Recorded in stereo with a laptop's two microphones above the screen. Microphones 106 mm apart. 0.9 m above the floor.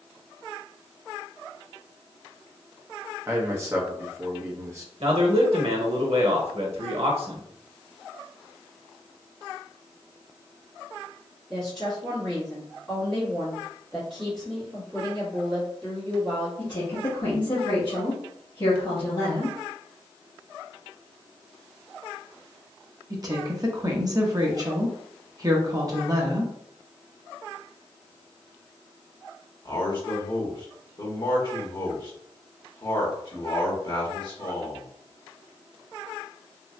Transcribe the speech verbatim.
I had my supper before leaving this. Now there lived a man a little way off who had three oxen. There's just one reason, only one, that keeps me from putting a bullet through you while you take up the acquaintance of Rachel, here called Yoletta. He taketh acquaintance of Rachel, here called Yoletta. Ours the host, the marching host, hark to our battle song.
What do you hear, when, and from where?
3.3 s a man speaking: 25° right (ahead or behind), 0.7 m
5.0 s a man speaking: 65° right (ahead or behind), 1.0 m
11.5 s a woman speaking: 5° left (ahead or behind), 1.6 m
16.6 s a woman speaking: 45° left (ahead or behind), 1.1 m
23.1 s a woman speaking: 35° right (ahead or behind), 0.7 m
29.6 s a man speaking: 45° left (ahead or behind), 1.0 m